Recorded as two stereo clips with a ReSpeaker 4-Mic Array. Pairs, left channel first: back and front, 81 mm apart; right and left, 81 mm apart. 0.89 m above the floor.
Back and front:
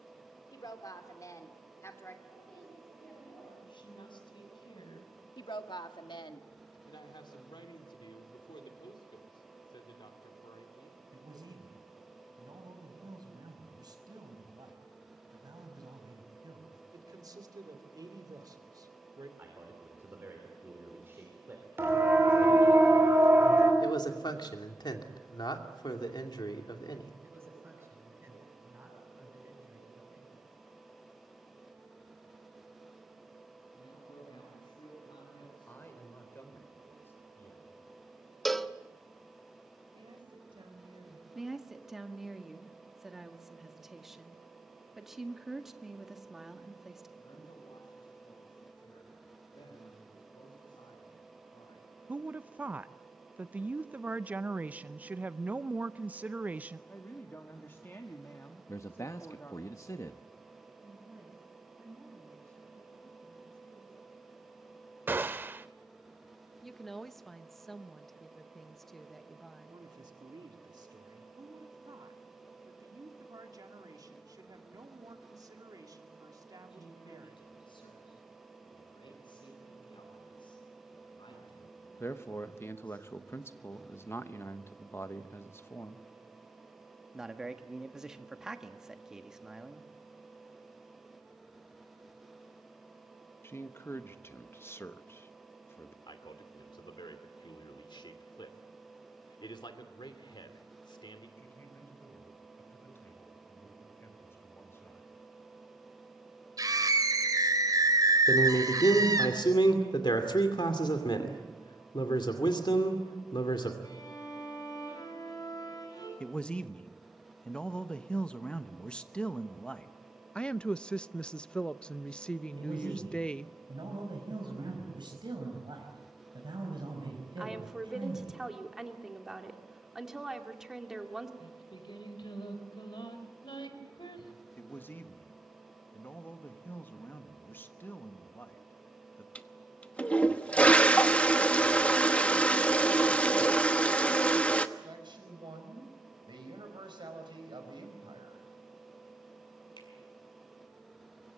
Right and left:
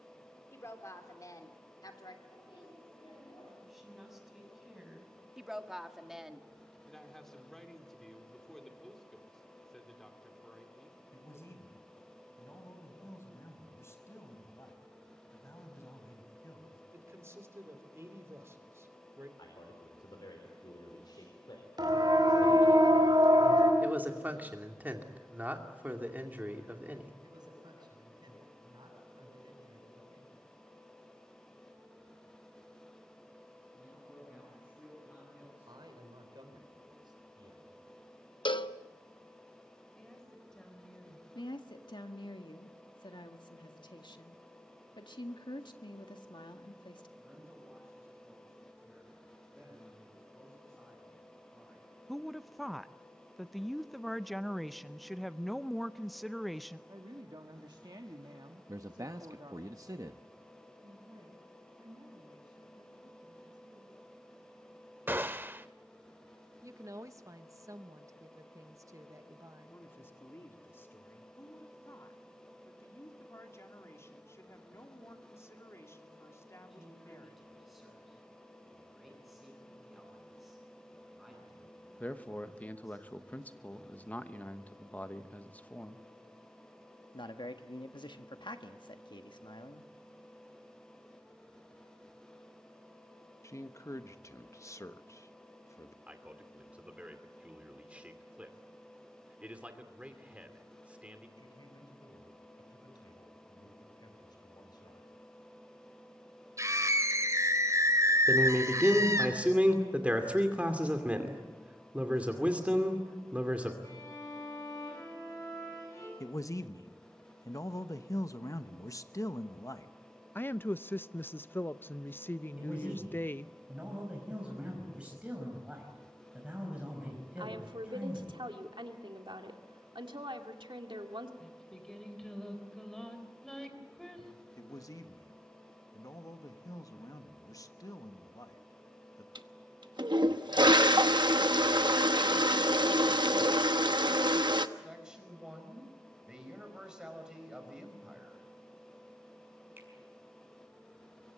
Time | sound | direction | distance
0.5 | a woman speaking | 145° right | 2.5 m
2.3 | a woman speaking | 100° right | 9 m
3.6 | a woman speaking | 175° left | 6 m
5.4 | a woman speaking | 175° left | 1.6 m
6.9 | a man speaking | 175° right | 3 m
11.1 | a man speaking | 30° right | 4.5 m
16.9 | a man speaking | 35° left | 3 m
19.4 | a man speaking | 60° right | 3.5 m
21.8 | a siren | 60° left | 4 m
23.8 | a man speaking | 160° left | 3 m
27.2 | a man speaking | 60° left | 8 m
33.8 | a man speaking | 160° right | 8.5 m
35.7 | a man speaking | 120° left | 4 m
38.5 | a cowbell | 95° right | 0.9 m
39.9 | a woman speaking | 5° right | 4.5 m
41.4 | a woman speaking | 85° right | 1.7 m
47.2 | a man speaking | straight behind | 6 m
52.1 | a woman speaking | 5° right | 0.6 m
56.9 | a woman speaking | 120° left | 1.3 m
58.7 | a man speaking | 130° left | 0.8 m
60.8 | a woman speaking | 55° left | 7.5 m
65.1 | a gunshot | 45° left | 0.7 m
66.6 | a woman speaking | 95° left | 1.1 m
69.7 | a man speaking | 30° right | 1.4 m
71.4 | a woman speaking | 35° right | 2.5 m
76.7 | a man speaking | straight behind | 10 m
82.0 | a man speaking | 145° right | 1.1 m
87.1 | a man speaking | 85° right | 1.2 m
93.4 | a man speaking | 130° right | 1.1 m
96.1 | a man speaking | 165° left | 2.5 m
101.4 | a man speaking | 120° right | 5 m
106.6 | a scream | 40° left | 4 m
108.3 | a man speaking | 165° left | 2.5 m
113.8 | a violin | 140° right | 9.5 m
116.2 | a man speaking | 110° right | 0.9 m
120.3 | a woman speaking | 115° right | 0.5 m
122.6 | a man speaking | 15° left | 4.5 m
127.4 | a woman speaking | 85° left | 2 m
131.4 | singing | 175° right | 3 m
134.6 | a man speaking | 120° right | 1.3 m
139.3 | a toilet flushing | 105° left | 1.0 m
144.8 | a man speaking | 10° left | 5.5 m
149.8 | a finger snap | 160° left | 5.5 m